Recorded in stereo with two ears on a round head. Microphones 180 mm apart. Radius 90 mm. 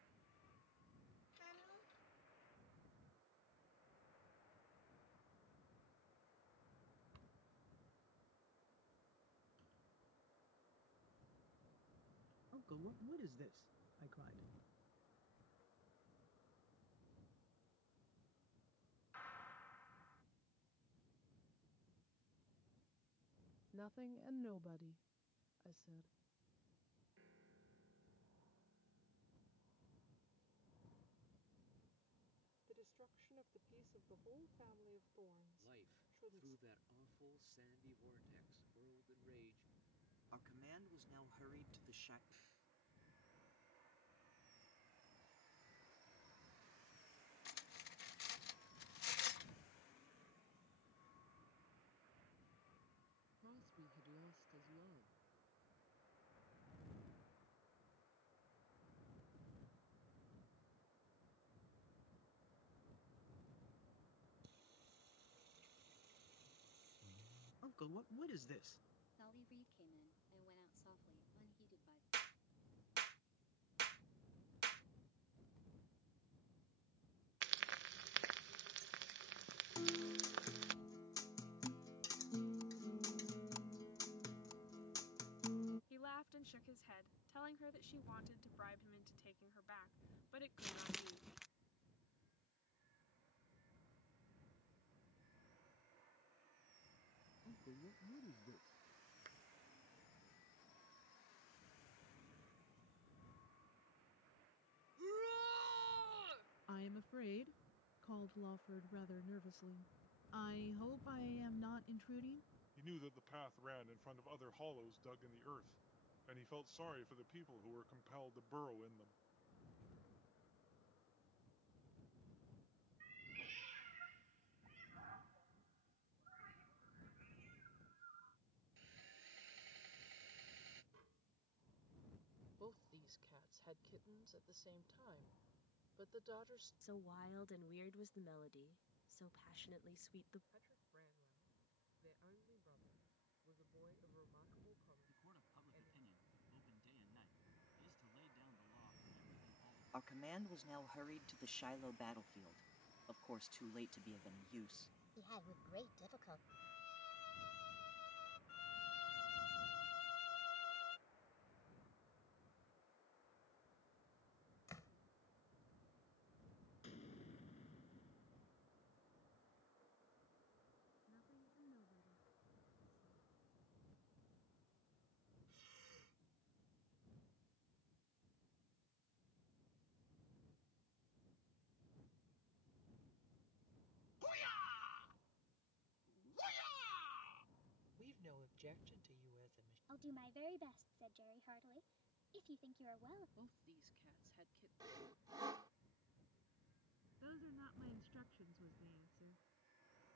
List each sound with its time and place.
1.3 s a child speaking: 70° left (ahead or behind)
7.1 s a cupboard door: 80° right
9.6 s a cupboard door: 85° right
12.5 s a man speaking: 55° right (ahead or behind)
19.1 s a gunshot: 10° left (ahead or behind)
23.7 s a woman speaking: 5° right (ahead or behind)
27.2 s a piano: 65° right (ahead or behind)
32.7 s a woman speaking: 35° right (ahead or behind)
35.6 s a man speaking: 55° right (ahead or behind)
40.3 s a man speaking: 75° right (ahead or behind)
42.3 s a crack: 80° right
47.5 s cutlery clinking: 50° left (ahead or behind)
53.4 s a woman speaking: 55° right (ahead or behind)
64.4 s singing: 55° right (ahead or behind)
67.6 s a man speaking: 70° left (ahead or behind)
69.2 s a woman speaking: 50° left (ahead or behind)
72.1 s a clap: 55° right (ahead or behind)
77.4 s frying: 60° right (ahead or behind)
79.8 s a guitar: 20° left (ahead or behind)
85.9 s a woman speaking: 80° left
90.6 s crumpling: centre (ahead or behind)
97.5 s a man speaking: 30° left (ahead or behind)
99.2 s a clap: 45° right (ahead or behind)
105.0 s a shout: 60° right (ahead or behind)
106.7 s a woman speaking: 75° left (ahead or behind)
112.8 s a man speaking: 5° right (ahead or behind)
123.0 s a cat meowing: 35° right (ahead or behind)
128.8 s sawing: 65° right (ahead or behind)
130.9 s tapping: 75° right (ahead or behind)
132.6 s a woman speaking: 25° right (ahead or behind)
136.8 s a woman speaking: 60° left (ahead or behind)
140.5 s a woman speaking: 60° right (ahead or behind)
145.1 s a man speaking: 85° right
149.9 s a man speaking: 5° left (ahead or behind)
155.2 s a woman speaking: 20° left (ahead or behind)
156.5 s a violin: 85° left
158.5 s a violin: 80° left
164.7 s a door slam: 15° left (ahead or behind)
166.8 s an explosion: 35° left (ahead or behind)
171.1 s a woman speaking: 50° left (ahead or behind)
175.5 s breathing: 80° right
184.2 s a shout: 80° left
188.0 s a woman speaking: 40° right (ahead or behind)
189.9 s a woman speaking: 25° right (ahead or behind)
193.4 s a woman speaking: 50° right (ahead or behind)
194.8 s sawing: 20° right (ahead or behind)
197.2 s a woman speaking: 90° right